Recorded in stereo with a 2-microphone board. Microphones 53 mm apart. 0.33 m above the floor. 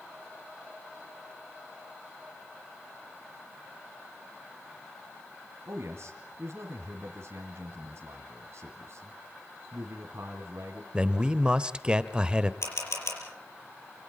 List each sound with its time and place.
5.7 s a man speaking: 65° right (ahead or behind), 2.5 m
10.9 s a man speaking: 20° right (ahead or behind), 0.9 m
12.6 s a camera shutter: 65° left (ahead or behind), 6 m